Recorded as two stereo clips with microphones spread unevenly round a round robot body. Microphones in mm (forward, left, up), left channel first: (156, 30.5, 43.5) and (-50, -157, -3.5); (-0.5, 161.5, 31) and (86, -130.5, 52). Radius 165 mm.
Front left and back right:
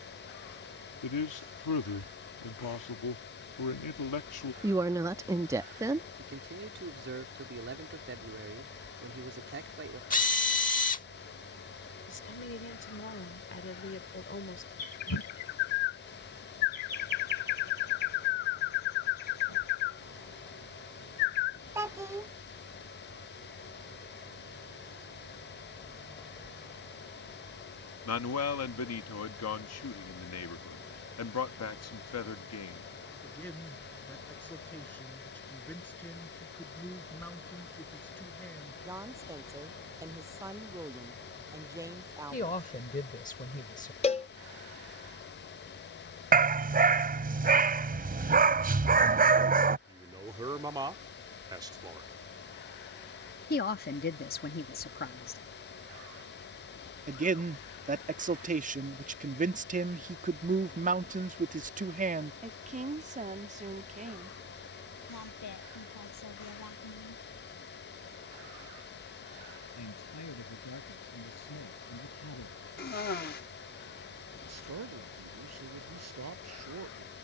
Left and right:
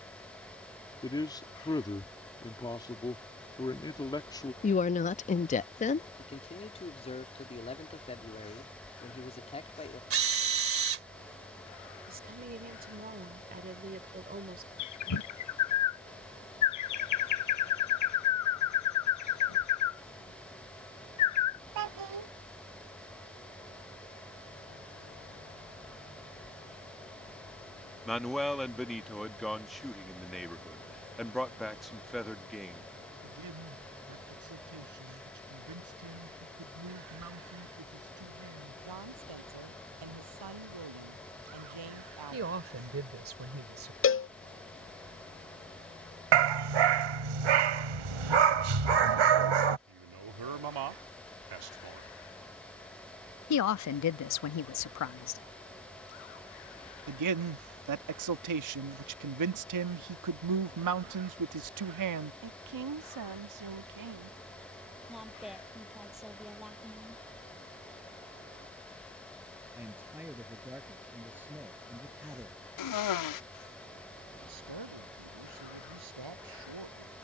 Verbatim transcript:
It is further impossible for an intellectual... You are not in debt, then? He continued to observe till the eleventh of February, when he was attacked by ill... He's coming again tomorrow, added Leopold almost... Manuel and Benito had gone shooting in the neighborhood and brought back some feathered game. Again, that exultation which convinced him he could move mountains with his two hands. John Spencer and his son William and James Allen. He often did this when he was surprised. You know her, Mama? Asked Lauren. He often did this when he was surprised. Again, that exultation which convinced him he could move mountains with his two hands. A king's son soon came. I bet, replied Sylvia, laughing. I am tired of the darkness and the snow and the cattle. It startled him so that he stopped short.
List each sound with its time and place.
1.0 s a man speaking: 30° left
4.6 s a woman speaking: 160° left
6.2 s a man speaking: 175° left
10.1 s a drill: 25° right
12.1 s a woman speaking: 10° right
14.8 s a bird: 70° left
21.8 s a child speaking: 65° right
28.1 s a man speaking: 20° left
33.2 s a man speaking: 40° right
38.9 s a woman speaking: 60° right
42.3 s a woman speaking: 25° right
44.0 s a cowbell: 115° left
46.3 s a dog barking: 70° right
49.9 s a man speaking: 65° right
53.5 s a woman speaking: 105° left
57.1 s a man speaking: 85° right
62.4 s a woman speaking: 80° right
65.1 s a woman speaking: 15° left
69.8 s a man speaking: 10° left
72.8 s a cough: 110° left
74.4 s a man speaking: 105° right